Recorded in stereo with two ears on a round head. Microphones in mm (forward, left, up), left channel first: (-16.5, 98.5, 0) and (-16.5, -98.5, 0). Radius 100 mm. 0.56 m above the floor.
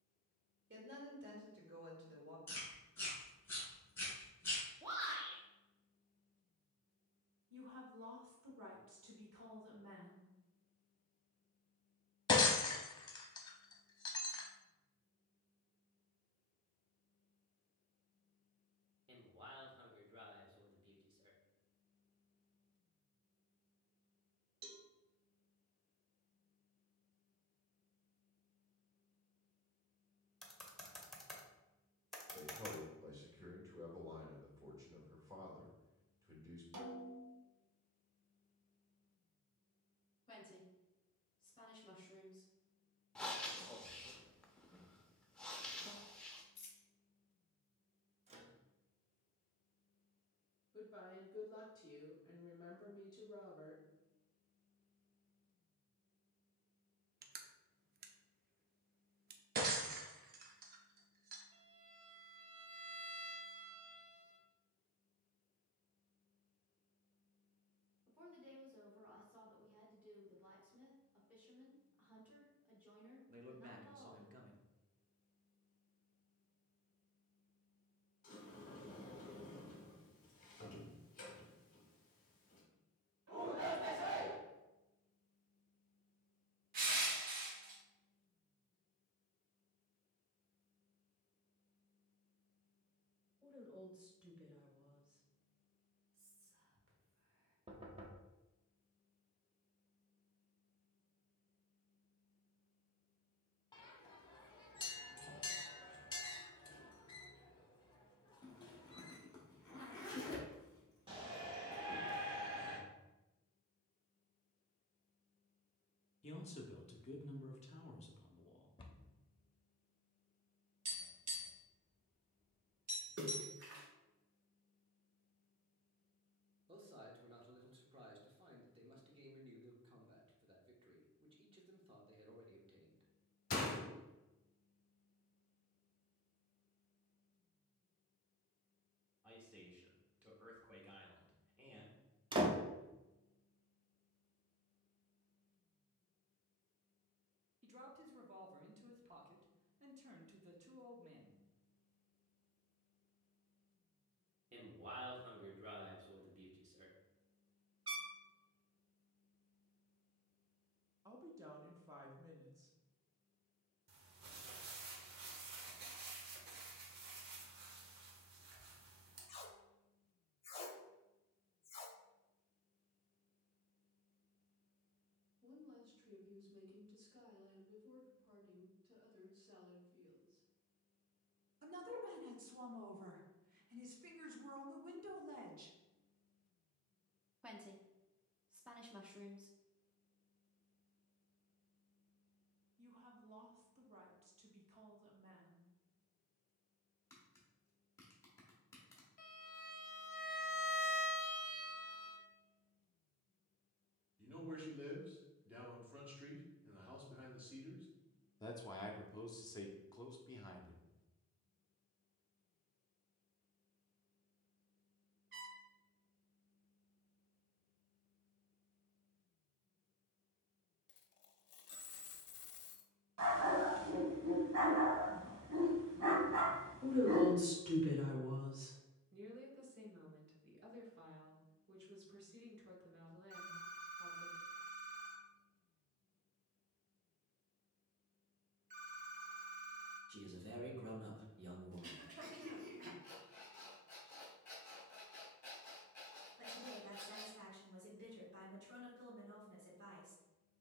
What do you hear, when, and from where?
0.7 s a woman speaking: 50° right (ahead or behind), 2 m
2.5 s chewing: 10° left (ahead or behind), 2.5 m
4.8 s a shout: 15° right (ahead or behind), 0.9 m
7.5 s a woman speaking: 65° right (ahead or behind), 1.4 m
12.3 s breaking glass: 20° left (ahead or behind), 0.5 m
19.1 s a man speaking: 20° right (ahead or behind), 1.1 m
24.6 s a cowbell: 45° right (ahead or behind), 0.8 m
30.4 s typing on a keyboard: centre (ahead or behind), 0.9 m
32.3 s a man speaking: 15° right (ahead or behind), 1.9 m
36.7 s a snare drum: 75° right (ahead or behind), 0.9 m
40.3 s a woman speaking: 20° left (ahead or behind), 2.5 m
43.1 s breathing: 5° left (ahead or behind), 0.5 m
46.5 s a dropped coin: 35° left (ahead or behind), 1.2 m
48.3 s a microwave: 30° right (ahead or behind), 0.8 m
50.7 s a woman speaking: 20° left (ahead or behind), 0.9 m
57.2 s crushing: 45° right (ahead or behind), 0.5 m
59.5 s breaking glass: 40° right (ahead or behind), 0.7 m
61.5 s a violin: 30° right (ahead or behind), 0.8 m
68.1 s a woman speaking: 10° right (ahead or behind), 2.0 m
73.3 s a man speaking: 40° right (ahead or behind), 0.8 m
78.2 s a sliding door: 35° left (ahead or behind), 1.1 m
83.3 s a shout: 75° right (ahead or behind), 1.9 m
86.7 s crushing: 40° right (ahead or behind), 1.1 m
93.4 s a woman speaking: 5° right (ahead or behind), 2.0 m
96.1 s whispering: 60° right (ahead or behind), 1.9 m
97.7 s knocking: 25° right (ahead or behind), 0.7 m
103.7 s a bell: 20° left (ahead or behind), 0.7 m
108.4 s a zipper: 20° left (ahead or behind), 1.1 m
111.1 s a shout: 25° right (ahead or behind), 1.5 m
116.2 s a man speaking: 30° left (ahead or behind), 0.7 m
118.8 s a cupboard door: 20° left (ahead or behind), 0.5 m
120.8 s tapping: 35° right (ahead or behind), 2.5 m
123.2 s a splash: 55° right (ahead or behind), 1.6 m
126.7 s a man speaking: 25° right (ahead or behind), 1.0 m
133.5 s a door slam: 45° left (ahead or behind), 0.9 m
139.2 s a man speaking: 10° right (ahead or behind), 1.6 m
142.3 s a door slam: 25° right (ahead or behind), 0.7 m
147.6 s a man speaking: 30° right (ahead or behind), 0.9 m
154.5 s a man speaking: 30° right (ahead or behind), 1.3 m
157.9 s a trumpet: 25° right (ahead or behind), 0.6 m
161.1 s a woman speaking: 15° right (ahead or behind), 0.7 m
163.9 s crumpling: 50° right (ahead or behind), 0.9 m
169.3 s tape being pulled: 30° left (ahead or behind), 0.6 m
175.4 s a woman speaking: 25° right (ahead or behind), 2.5 m
181.6 s a woman speaking: 40° right (ahead or behind), 1.0 m
187.4 s a woman speaking: 5° right (ahead or behind), 0.7 m
192.8 s a woman speaking: 30° right (ahead or behind), 1.0 m
197.1 s tapping: 15° left (ahead or behind), 1.1 m
199.2 s a violin: 40° left (ahead or behind), 0.8 m
204.2 s a man speaking: 5° right (ahead or behind), 1.2 m
208.4 s a man speaking: 20° left (ahead or behind), 0.7 m
215.3 s a trumpet: 50° right (ahead or behind), 1.7 m
220.9 s a dropped coin: 50° left (ahead or behind), 0.5 m
223.2 s a dog barking: 85° right, 1.3 m
226.8 s a woman speaking: 30° right (ahead or behind), 2.5 m
229.1 s a woman speaking: 50° right (ahead or behind), 1.5 m
233.3 s a phone ringing: 55° right (ahead or behind), 2.5 m
240.1 s a man speaking: 55° right (ahead or behind), 1.4 m
241.7 s throat clearing: 40° right (ahead or behind), 1.0 m
243.0 s an alarm clock: 10° left (ahead or behind), 2.5 m
246.4 s a woman speaking: 50° right (ahead or behind), 1.7 m